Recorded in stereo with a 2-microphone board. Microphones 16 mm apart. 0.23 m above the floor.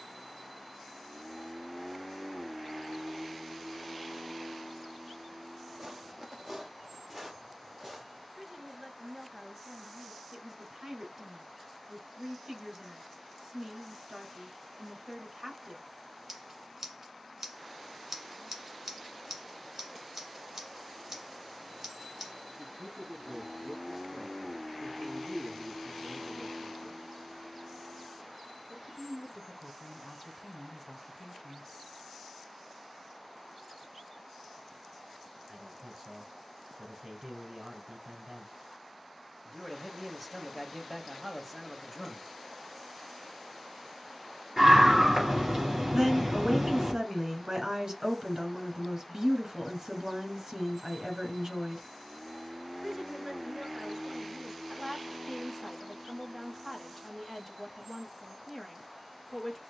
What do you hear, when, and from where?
5.8 s footsteps: 20° right (ahead or behind), 1.1 m; by 8.3 s 5° right (ahead or behind), 2.5 m
8.4 s a woman speaking: 15° right (ahead or behind), 1.5 m
10.3 s a woman speaking: 30° right (ahead or behind), 1.9 m
16.3 s scissors: 20° right (ahead or behind), 1.3 m
22.6 s a man speaking: 30° right (ahead or behind), 4 m
28.7 s a woman speaking: 15° left (ahead or behind), 1.4 m
35.5 s a man speaking: 25° right (ahead or behind), 2.5 m
39.5 s a man speaking: centre (ahead or behind), 0.9 m
44.6 s a scream: 15° right (ahead or behind), 4 m
45.9 s a woman speaking: 35° right (ahead or behind), 2 m
52.8 s a woman speaking: 30° right (ahead or behind), 3 m
54.7 s a woman speaking: 10° left (ahead or behind), 1.3 m